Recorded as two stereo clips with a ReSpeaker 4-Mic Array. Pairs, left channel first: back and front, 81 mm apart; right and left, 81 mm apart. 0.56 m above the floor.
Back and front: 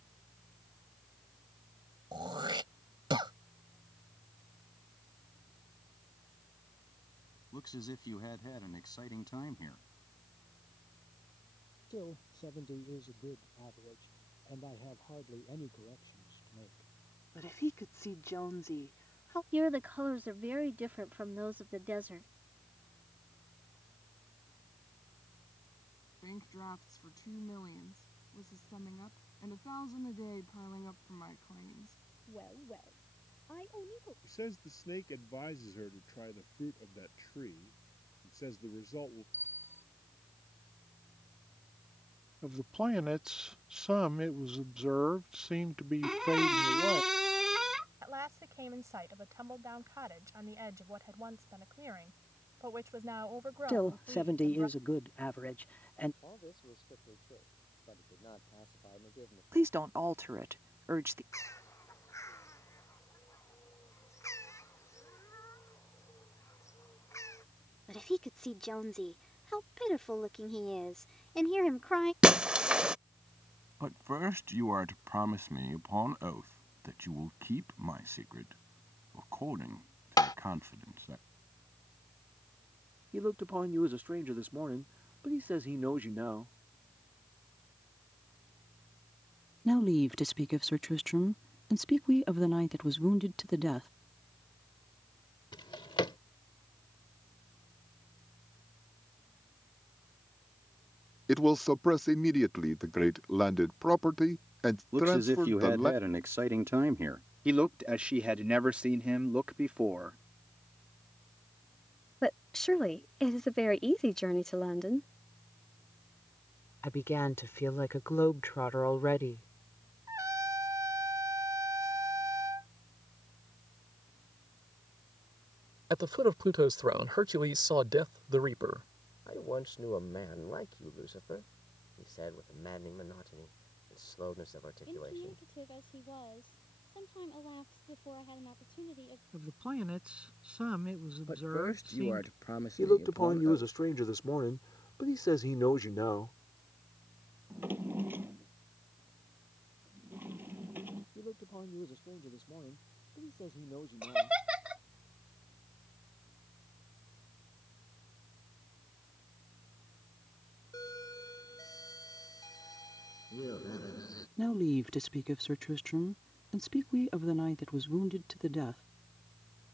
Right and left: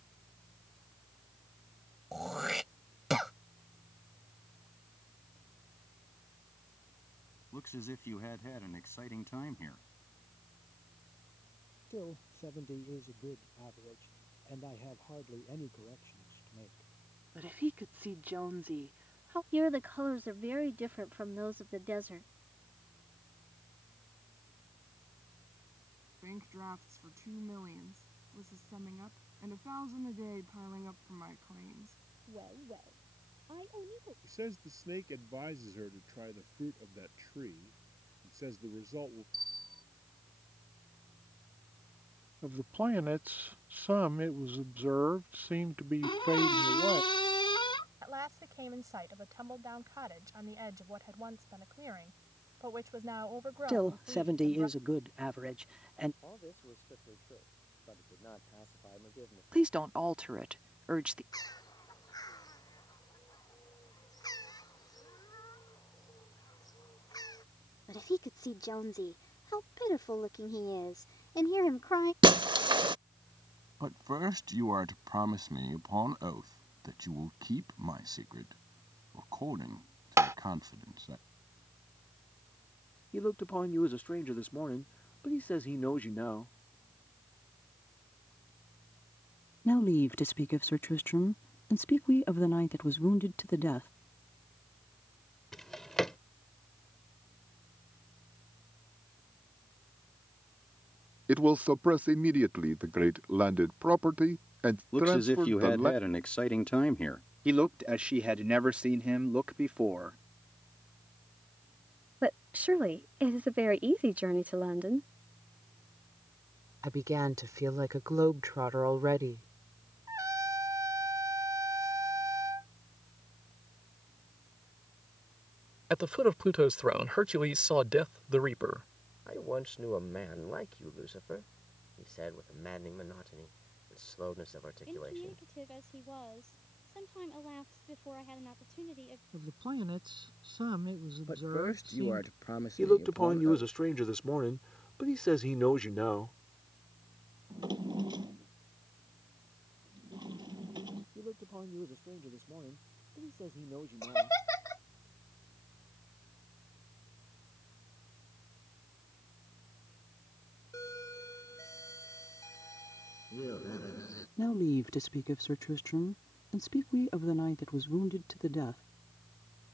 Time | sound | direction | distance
2.1 | throat clearing | 5° left | ?
7.5 | a man speaking | 145° right | ?
11.9 | a man speaking | 145° right | ?
17.4 | a woman speaking | 145° left | ?
19.5 | a woman speaking | 50° left | ?
26.2 | a woman speaking | 145° left | ?
32.3 | a woman speaking | 115° left | ?
34.2 | a man speaking | 135° left | ?
39.3 | a bell | 120° left | ?
42.4 | a man speaking | 70° left | ?
46.0 | a squeak | 85° right | ?
48.0 | a woman speaking | 50° left | ?
53.7 | a man speaking | 150° left | ?
56.2 | a man speaking | 155° right | ?
59.5 | a woman speaking | 25° left | ?
61.3 | a bird | 125° right | ?
67.9 | a woman speaking | 95° right | ?
72.2 | breaking glass | 80° left | ?
73.8 | a man speaking | 60° left | ?
80.2 | tapping | 145° left | ?
83.1 | a man speaking | 40° right | ?
89.7 | a woman speaking | 90° right | ?
95.5 | a drawer | 175° right | ?
101.3 | a man speaking | 90° left | ?
104.9 | a man speaking | 25° right | ?
107.5 | a man speaking | 45° left | ?
112.2 | a woman speaking | 105° left | ?
116.8 | a woman speaking | 130° left | ?
120.1 | a trumpet | 45° left | ?
125.9 | a man speaking | 15° left | ?
129.3 | a man speaking | 170° right | ?
134.9 | a woman speaking | 170° right | ?
139.3 | a man speaking | 75° left | ?
141.3 | a man speaking | 135° right | ?
142.8 | a man speaking | 170° right | ?
147.5 | a drawer | 65° left | ?
151.2 | a man speaking | 150° left | ?
154.0 | laughter | 65° right | ?
160.7 | a doorbell | 140° right | ?
164.4 | a woman speaking | 95° right | ?